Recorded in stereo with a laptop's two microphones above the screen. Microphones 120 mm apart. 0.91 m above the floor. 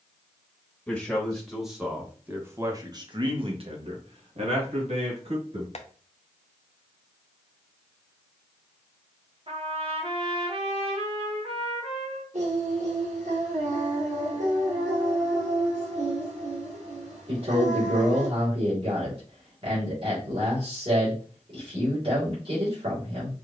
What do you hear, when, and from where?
0.9 s a man speaking: 10° left (ahead or behind), 1.9 m; by 5.7 s 55° right (ahead or behind), 2 m
5.8 s tapping: 65° left (ahead or behind), 0.6 m
9.5 s a trumpet: 50° right (ahead or behind), 1.0 m
12.3 s singing: 80° right, 2.0 m
17.3 s a man speaking: 50° right (ahead or behind), 2 m